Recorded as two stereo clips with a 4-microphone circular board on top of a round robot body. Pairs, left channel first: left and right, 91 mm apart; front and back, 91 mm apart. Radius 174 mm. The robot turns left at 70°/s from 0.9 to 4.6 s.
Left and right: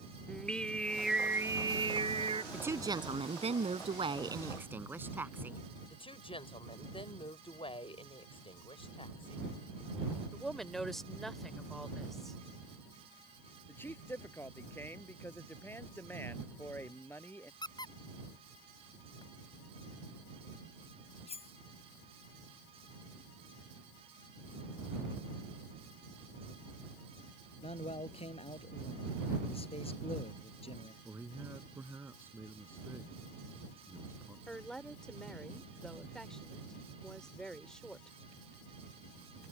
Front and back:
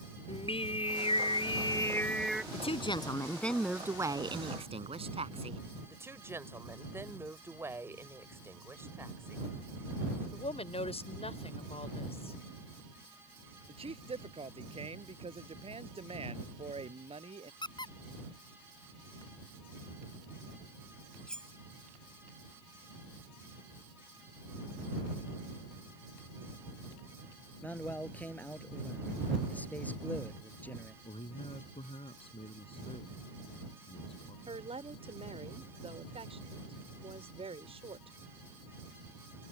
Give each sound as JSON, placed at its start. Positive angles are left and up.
{"t": 0.3, "sound": "singing", "azimuth_deg": 10}
{"t": 2.5, "sound": "a woman speaking", "azimuth_deg": -15}
{"t": 5.9, "sound": "a woman speaking", "azimuth_deg": 115}
{"t": 10.3, "sound": "a woman speaking", "azimuth_deg": 5}
{"t": 13.7, "sound": "a man speaking", "azimuth_deg": 160}
{"t": 17.6, "sound": "a squeak", "azimuth_deg": 45}
{"t": 21.3, "sound": "cutlery clinking", "azimuth_deg": 80}
{"t": 27.6, "sound": "a man speaking", "azimuth_deg": 75}
{"t": 31.1, "sound": "a man speaking", "azimuth_deg": -25}
{"t": 34.5, "sound": "a woman speaking", "azimuth_deg": 175}